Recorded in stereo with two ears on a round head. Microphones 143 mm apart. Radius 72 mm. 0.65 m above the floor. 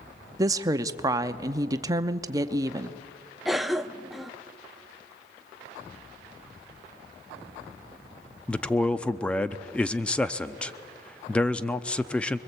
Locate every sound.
0.4 s a woman speaking: 20° right (ahead or behind), 0.7 m
3.5 s a cough: centre (ahead or behind), 0.6 m
8.5 s a man speaking: 5° left (ahead or behind), 0.5 m